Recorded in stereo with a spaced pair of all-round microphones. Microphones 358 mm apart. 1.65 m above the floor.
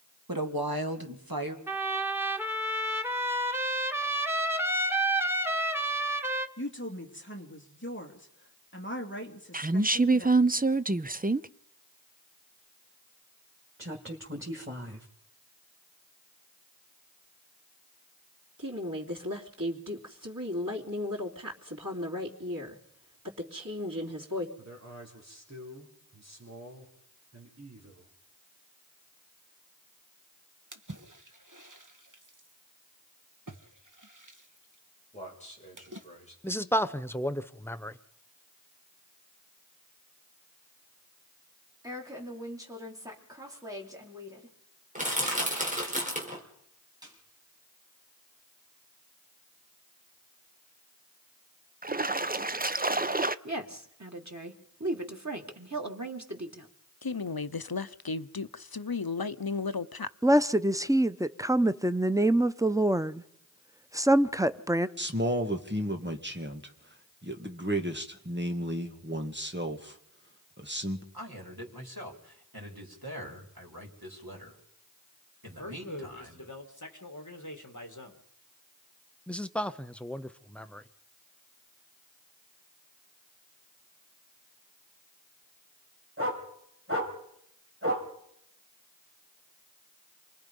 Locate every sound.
0.3 s a woman speaking: 70° right (ahead or behind), 2 m; by 1.6 s 65° right (ahead or behind), 2.5 m
1.7 s a trumpet: 5° right (ahead or behind), 1.1 m
6.6 s a woman speaking: 30° left (ahead or behind), 3 m
9.5 s a woman speaking: 25° right (ahead or behind), 0.6 m
13.8 s a woman speaking: 35° right (ahead or behind), 2 m
18.6 s a woman speaking: 65° right (ahead or behind), 3 m
24.6 s a man speaking: 45° right (ahead or behind), 4.5 m
30.7 s a splash: 55° right (ahead or behind), 1.3 m
35.1 s a man speaking: 20° left (ahead or behind), 7.5 m
36.4 s a man speaking: 5° left (ahead or behind), 0.9 m
41.8 s a woman speaking: 10° right (ahead or behind), 4.5 m
45.0 s crushing: 20° right (ahead or behind), 4.5 m
47.0 s a snare drum: 10° right (ahead or behind), 7 m
51.8 s a splash: 25° right (ahead or behind), 0.5 m
53.5 s a woman speaking: 50° right (ahead or behind), 2.0 m
57.0 s a woman speaking: 75° left (ahead or behind), 0.7 m
60.2 s a woman speaking: 10° right (ahead or behind), 0.7 m
65.0 s a man speaking: 30° right (ahead or behind), 1.9 m
71.1 s a man speaking: 85° right, 4 m
75.5 s a man speaking: 55° left (ahead or behind), 2.5 m
79.3 s a man speaking: 5° left (ahead or behind), 0.6 m
86.2 s a dog barking: 35° right (ahead or behind), 4.5 m